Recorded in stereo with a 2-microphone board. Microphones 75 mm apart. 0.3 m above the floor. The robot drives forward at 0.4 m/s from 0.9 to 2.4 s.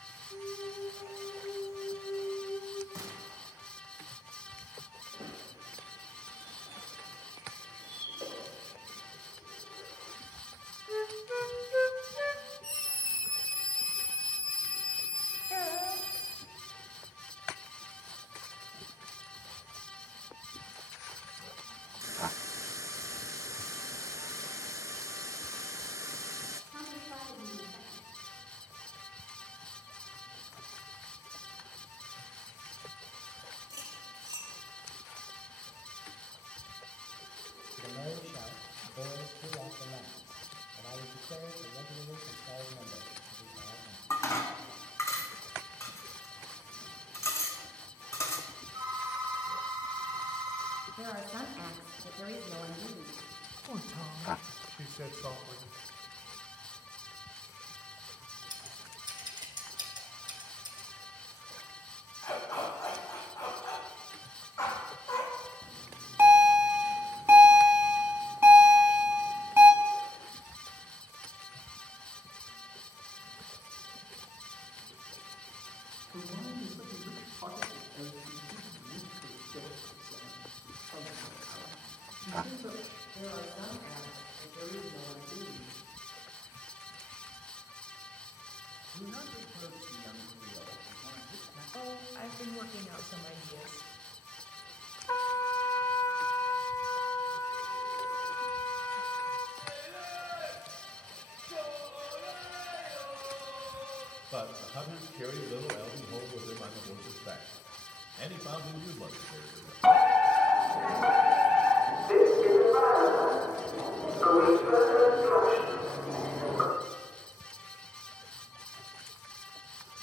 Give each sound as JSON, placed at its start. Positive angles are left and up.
{"t": 0.3, "sound": "a flute", "side_deg": 45, "distance_m": 1.9}
{"t": 3.0, "sound": "a gunshot", "side_deg": -55, "distance_m": 1.9}
{"t": 5.1, "sound": "a squeak", "side_deg": -80, "distance_m": 5.5}
{"t": 10.9, "sound": "a flute", "side_deg": -10, "distance_m": 0.6}
{"t": 12.6, "sound": "a scream", "side_deg": 10, "distance_m": 5.0}
{"t": 15.5, "sound": "a child speaking", "side_deg": 45, "distance_m": 0.8}
{"t": 22.0, "sound": "a hiss", "side_deg": -45, "distance_m": 0.5}
{"t": 26.7, "sound": "a woman speaking", "side_deg": -25, "distance_m": 3.5}
{"t": 33.7, "sound": "cutlery clinking", "side_deg": -75, "distance_m": 5.0}
{"t": 37.8, "sound": "a man speaking", "side_deg": 10, "distance_m": 1.1}
{"t": 44.1, "sound": "dishes clattering", "side_deg": 40, "distance_m": 1.9}
{"t": 48.7, "sound": "a phone ringing", "side_deg": -85, "distance_m": 7.5}
{"t": 50.9, "sound": "a woman speaking", "side_deg": -35, "distance_m": 2.5}
{"t": 53.7, "sound": "a man speaking", "side_deg": -15, "distance_m": 1.1}
{"t": 58.5, "sound": "scissors", "side_deg": -75, "distance_m": 2.0}
{"t": 62.2, "sound": "a dog barking", "side_deg": 50, "distance_m": 5.0}
{"t": 65.6, "sound": "a bell", "side_deg": -30, "distance_m": 2.5}
{"t": 76.1, "sound": "a man speaking", "side_deg": -60, "distance_m": 3.0}
{"t": 83.1, "sound": "a woman speaking", "side_deg": 55, "distance_m": 5.5}
{"t": 88.9, "sound": "a man speaking", "side_deg": -35, "distance_m": 1.5}
{"t": 91.7, "sound": "a woman speaking", "side_deg": 35, "distance_m": 1.4}
{"t": 95.1, "sound": "a trumpet", "side_deg": 40, "distance_m": 0.8}
{"t": 99.6, "sound": "singing", "side_deg": -25, "distance_m": 2.5}
{"t": 104.3, "sound": "a man speaking", "side_deg": -15, "distance_m": 1.1}
{"t": 109.8, "sound": "a fire alarm", "side_deg": 0, "distance_m": 4.0}